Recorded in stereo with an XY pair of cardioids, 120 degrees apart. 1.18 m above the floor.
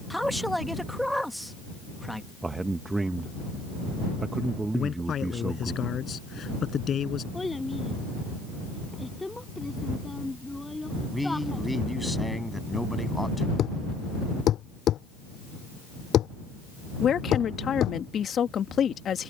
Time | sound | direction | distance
0.1 | a man speaking | straight ahead | ?
2.4 | a man speaking | 15° right | ?
4.7 | a man speaking | 45° left | ?
7.3 | a child speaking | 10° left | ?
11.1 | a man speaking | 5° left | ?
13.6 | a thud | 55° left | ?
17.0 | a woman speaking | 45° left | ?